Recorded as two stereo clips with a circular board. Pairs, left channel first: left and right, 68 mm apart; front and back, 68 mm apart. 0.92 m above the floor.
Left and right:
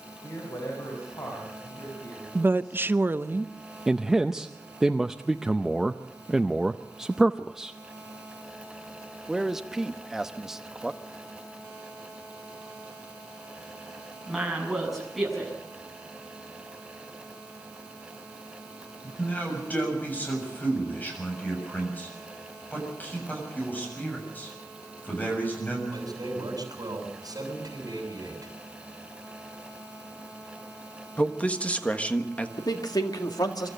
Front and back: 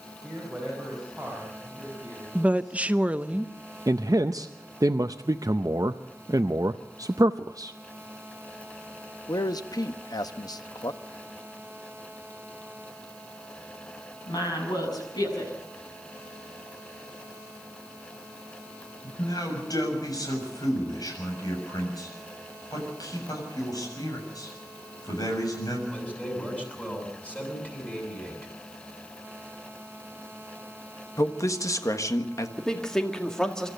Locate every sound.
0.2 s a man speaking: 85° left, 5.5 m; by 3.4 s 95° left, 9 m
2.4 s a woman speaking: 120° right, 0.7 m
3.9 s a man speaking: 175° right, 0.6 m
9.3 s a man speaking: 10° right, 0.9 m
14.3 s a woman speaking: straight ahead, 7 m
19.0 s a man speaking: 25° left, 7 m
25.9 s a man speaking: 70° right, 6.5 m
31.2 s a man speaking: 20° left, 1.4 m
32.6 s a man speaking: 80° left, 2.0 m